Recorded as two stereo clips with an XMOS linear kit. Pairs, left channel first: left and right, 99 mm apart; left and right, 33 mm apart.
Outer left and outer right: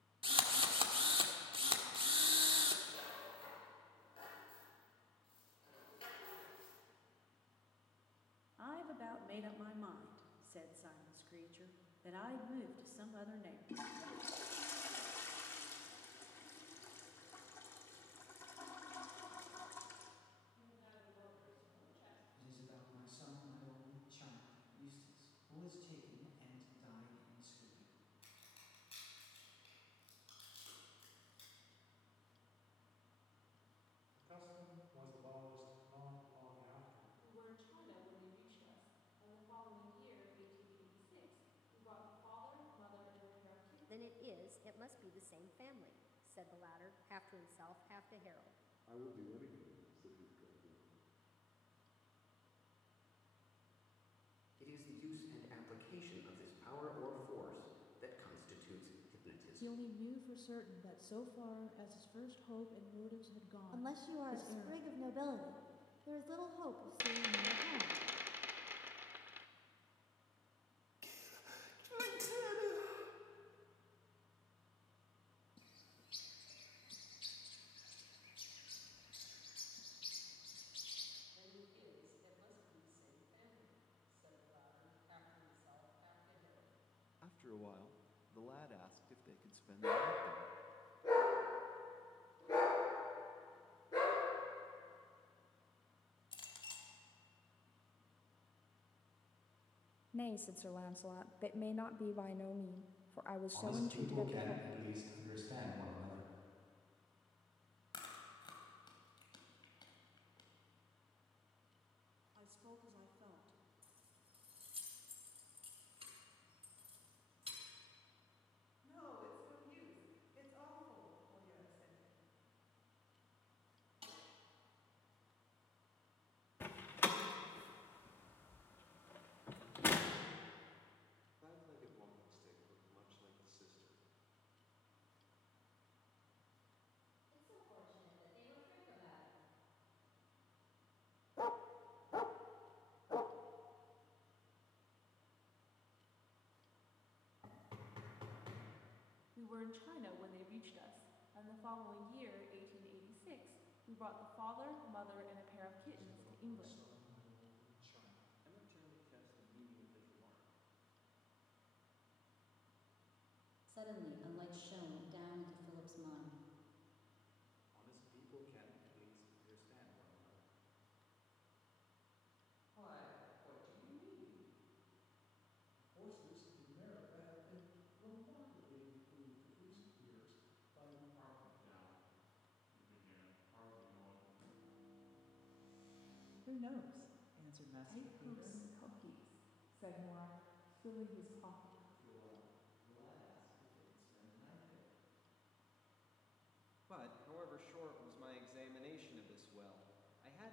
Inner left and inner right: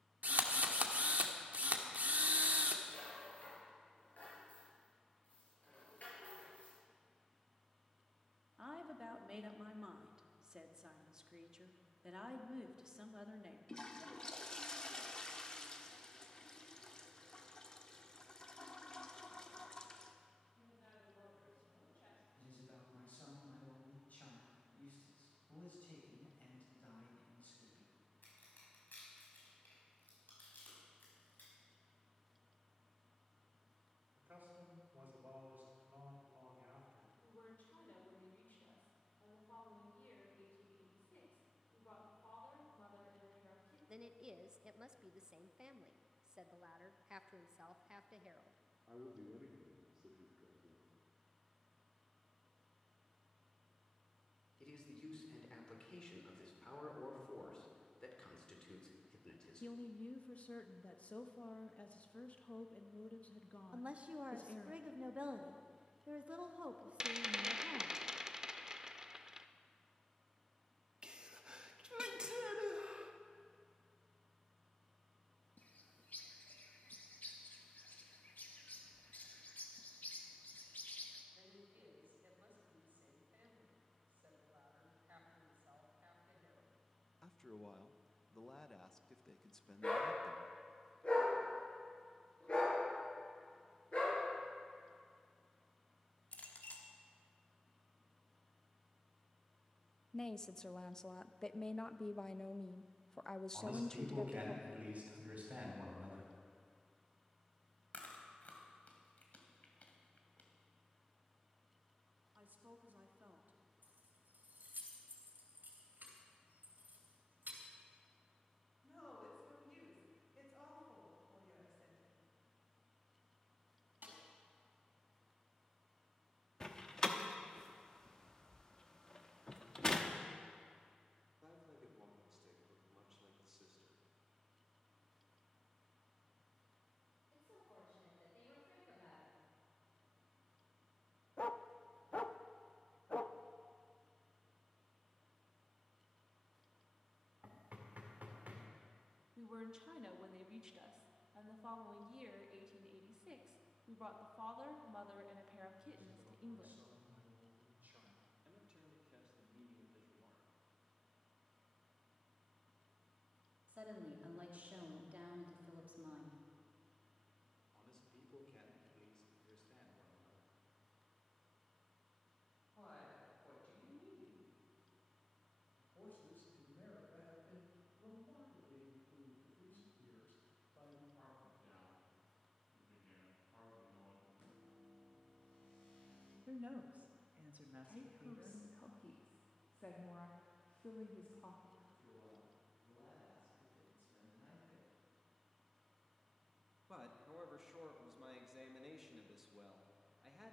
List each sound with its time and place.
0.2 s a drill: 65° right (ahead or behind), 1.2 m
2.9 s a rattle: 65° left (ahead or behind), 5.5 m
8.6 s a woman speaking: 20° right (ahead or behind), 1.3 m
13.7 s a toilet flushing: 25° left (ahead or behind), 1.1 m
20.6 s a woman speaking: 60° left (ahead or behind), 5.5 m
22.4 s a man speaking: 55° left (ahead or behind), 5.5 m
28.2 s a crack: 80° left, 5 m
34.2 s a man speaking: 80° right, 3.5 m
37.2 s a woman speaking: 65° left (ahead or behind), 3.5 m
43.9 s a woman speaking: 20° right (ahead or behind), 0.7 m
48.9 s a man speaking: 10° right (ahead or behind), 1.9 m
54.6 s a man speaking: 30° left (ahead or behind), 2.5 m
59.6 s a woman speaking: 50° left (ahead or behind), 1.1 m
63.7 s a woman speaking: 45° right (ahead or behind), 1.0 m
67.0 s a rattle: 20° right (ahead or behind), 0.6 m
71.0 s a sneeze: 30° right (ahead or behind), 1.3 m
75.6 s a bird: 60° left (ahead or behind), 1.4 m
81.3 s a woman speaking: 80° right, 4 m
87.2 s a man speaking: 15° left (ahead or behind), 0.7 m
89.8 s a dog barking: 45° left (ahead or behind), 7 m
96.3 s a clink: 55° left (ahead or behind), 1.3 m
100.1 s a woman speaking: 20° left (ahead or behind), 0.5 m
103.5 s a man speaking: 55° right (ahead or behind), 3 m
107.9 s chewing: 50° left (ahead or behind), 2 m
112.3 s a woman speaking: 75° right (ahead or behind), 1.6 m
113.8 s keys jangling: 85° right, 3 m
118.8 s a woman speaking: 15° left (ahead or behind), 5.5 m
124.0 s a snare drum: 80° right, 4 m
126.6 s a door slam: 20° left (ahead or behind), 1.1 m
131.4 s a man speaking: 10° right (ahead or behind), 2.5 m
137.3 s a woman speaking: 80° left, 4 m
141.4 s a dog barking: 40° left (ahead or behind), 0.5 m
147.4 s knocking: 60° right (ahead or behind), 2 m
149.4 s a woman speaking: 20° right (ahead or behind), 1.5 m
155.8 s a man speaking: 70° right (ahead or behind), 3 m
158.4 s a man speaking: 25° right (ahead or behind), 2.5 m
163.7 s a woman speaking: 55° right (ahead or behind), 2.5 m
167.7 s a man speaking: 25° left (ahead or behind), 2.5 m
172.8 s a woman speaking: 50° left (ahead or behind), 6.5 m
175.8 s a man speaking: 85° left, 4.5 m
181.1 s a man speaking: 45° left (ahead or behind), 7 m
184.4 s a microwave: 70° left (ahead or behind), 7.5 m
186.5 s a woman speaking: 60° right (ahead or behind), 1.6 m
187.8 s a woman speaking: 55° left (ahead or behind), 1.3 m
191.8 s a man speaking: 85° left, 5.5 m
196.9 s a man speaking: 10° right (ahead or behind), 1.5 m